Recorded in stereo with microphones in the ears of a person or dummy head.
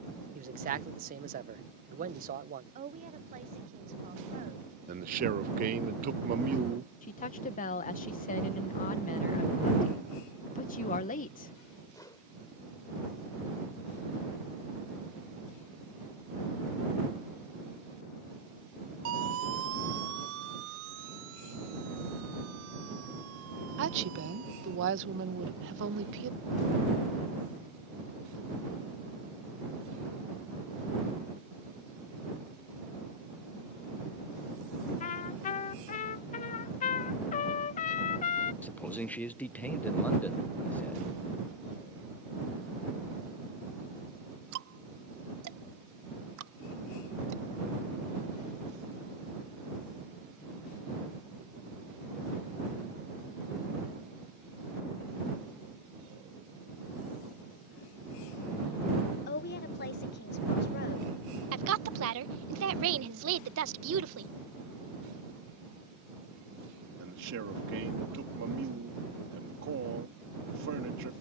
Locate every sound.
0.3 s a man speaking: 40° right (ahead or behind)
2.8 s a woman speaking: 35° right (ahead or behind)
4.9 s a man speaking: 45° right (ahead or behind)
7.0 s a woman speaking: 40° left (ahead or behind)
11.9 s a whoosh: 20° left (ahead or behind)
19.1 s a siren: 70° right (ahead or behind); by 24.8 s 80° right
23.8 s a woman speaking: 65° right (ahead or behind)
35.0 s a trumpet: 35° left (ahead or behind)
38.6 s a man speaking: 10° left (ahead or behind)
44.5 s ticking: 75° right (ahead or behind)
59.3 s a woman speaking: 55° left (ahead or behind)
61.5 s a woman speaking: 80° right
67.0 s a man speaking: 65° right (ahead or behind)